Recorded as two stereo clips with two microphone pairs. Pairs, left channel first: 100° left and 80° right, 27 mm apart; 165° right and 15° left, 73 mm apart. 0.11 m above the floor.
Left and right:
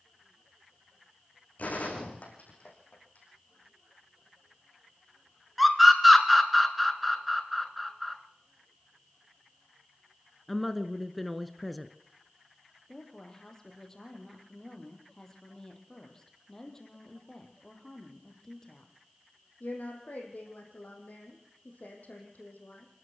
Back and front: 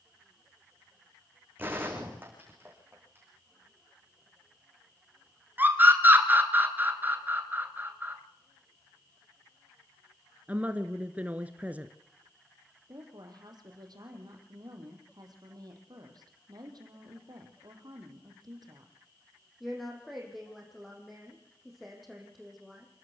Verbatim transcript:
A mother would have been always present. Therefore, a house with which I am not familiar has for me at first no general effect or harmony of detail. "You're not afraid of being left alone, Mary?" he said, turning to his wife.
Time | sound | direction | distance
1.6 | a gunshot | 75° left | 6 m
5.6 | a scream | 10° left | 1.3 m
10.5 | a woman speaking | 15° left | 1.1 m
12.9 | a woman speaking | 30° left | 4 m
19.6 | a woman speaking | 105° left | 4.5 m